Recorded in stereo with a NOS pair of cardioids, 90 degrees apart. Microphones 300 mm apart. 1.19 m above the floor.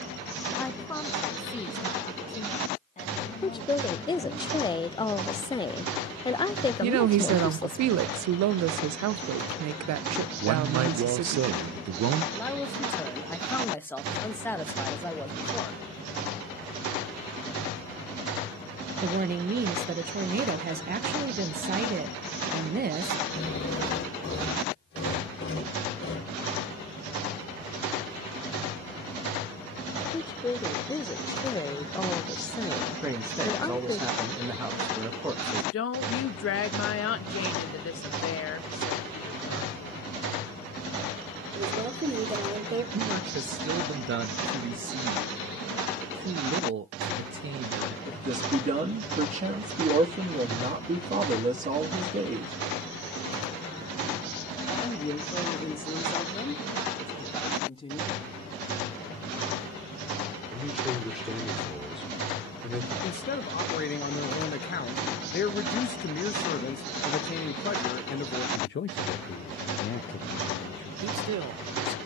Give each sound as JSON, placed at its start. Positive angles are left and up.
{"t": 0.6, "sound": "a woman speaking", "azimuth_deg": 5, "distance_m": 1.0}
{"t": 3.4, "sound": "a woman speaking", "azimuth_deg": 15, "distance_m": 0.6}
{"t": 6.8, "sound": "a woman speaking", "azimuth_deg": -65, "distance_m": 0.6}
{"t": 10.4, "sound": "a man speaking", "azimuth_deg": -65, "distance_m": 0.8}
{"t": 12.3, "sound": "a man speaking", "azimuth_deg": 5, "distance_m": 1.3}
{"t": 19.0, "sound": "a woman speaking", "azimuth_deg": -30, "distance_m": 0.9}
{"t": 23.3, "sound": "a drill", "azimuth_deg": 40, "distance_m": 3.0}
{"t": 30.1, "sound": "a woman speaking", "azimuth_deg": 15, "distance_m": 0.5}
{"t": 33.0, "sound": "a man speaking", "azimuth_deg": -10, "distance_m": 1.9}
{"t": 35.7, "sound": "a woman speaking", "azimuth_deg": 50, "distance_m": 1.1}
{"t": 41.5, "sound": "a woman speaking", "azimuth_deg": -25, "distance_m": 3.0}
{"t": 42.9, "sound": "a man speaking", "azimuth_deg": -40, "distance_m": 1.0}
{"t": 48.0, "sound": "a man speaking", "azimuth_deg": -25, "distance_m": 2.5}
{"t": 54.7, "sound": "a woman speaking", "azimuth_deg": 20, "distance_m": 2.5}
{"t": 60.5, "sound": "a man speaking", "azimuth_deg": 0, "distance_m": 3.0}
{"t": 63.0, "sound": "a man speaking", "azimuth_deg": 35, "distance_m": 1.1}
{"t": 68.5, "sound": "a man speaking", "azimuth_deg": 35, "distance_m": 0.8}
{"t": 71.0, "sound": "a man speaking", "azimuth_deg": -70, "distance_m": 1.0}